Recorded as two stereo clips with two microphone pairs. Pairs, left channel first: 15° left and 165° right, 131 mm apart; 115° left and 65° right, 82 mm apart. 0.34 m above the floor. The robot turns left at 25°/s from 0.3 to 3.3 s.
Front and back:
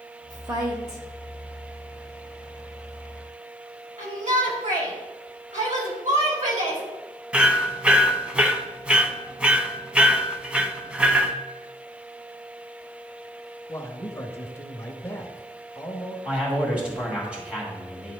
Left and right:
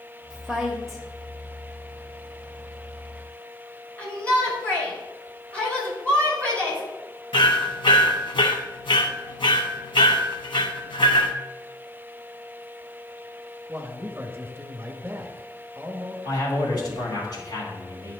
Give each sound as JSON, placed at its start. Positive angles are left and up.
{"t": 0.3, "sound": "a woman speaking", "azimuth_deg": -135, "distance_m": 1.0}
{"t": 4.0, "sound": "a shout", "azimuth_deg": -170, "distance_m": 3.0}
{"t": 7.3, "sound": "hammering", "azimuth_deg": 115, "distance_m": 0.6}
{"t": 13.7, "sound": "a man speaking", "azimuth_deg": -40, "distance_m": 1.0}
{"t": 16.2, "sound": "a man speaking", "azimuth_deg": 115, "distance_m": 1.9}